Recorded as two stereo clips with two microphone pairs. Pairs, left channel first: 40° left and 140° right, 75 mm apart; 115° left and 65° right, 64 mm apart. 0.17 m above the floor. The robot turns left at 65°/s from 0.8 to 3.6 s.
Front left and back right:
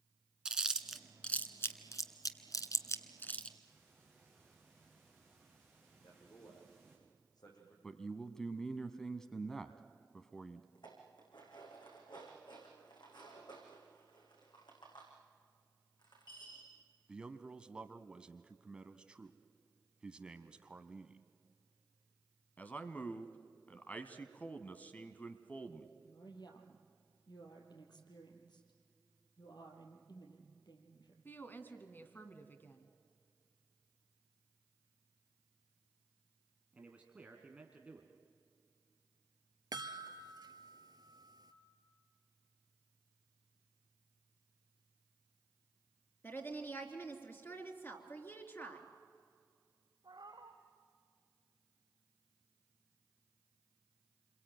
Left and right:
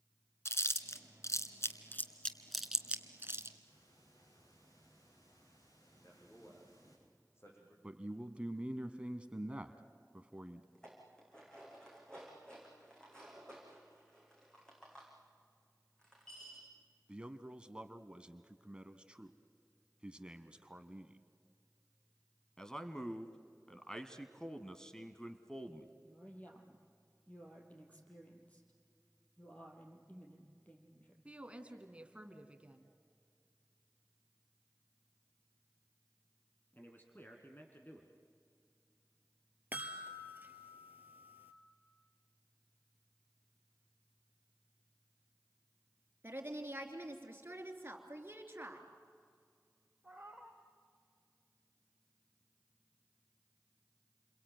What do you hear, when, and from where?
0.5 s chewing: 145° left, 1.3 m; by 3.5 s 35° right, 1.3 m
3.6 s ticking: 125° left, 9 m
6.0 s a man speaking: 70° left, 8.5 m
7.8 s a man speaking: 30° right, 1.1 m
10.8 s dishes clattering: 40° left, 7 m
17.1 s a man speaking: 100° right, 1.0 m
22.6 s a man speaking: 55° left, 1.2 m
26.0 s a woman speaking: 50° left, 4 m
31.2 s a woman speaking: 5° right, 1.9 m
36.7 s a man speaking: 155° left, 2.0 m
39.7 s a chime: 125° right, 1.6 m
46.2 s a woman speaking: 15° right, 3 m
50.0 s a cat meowing: 155° right, 4.5 m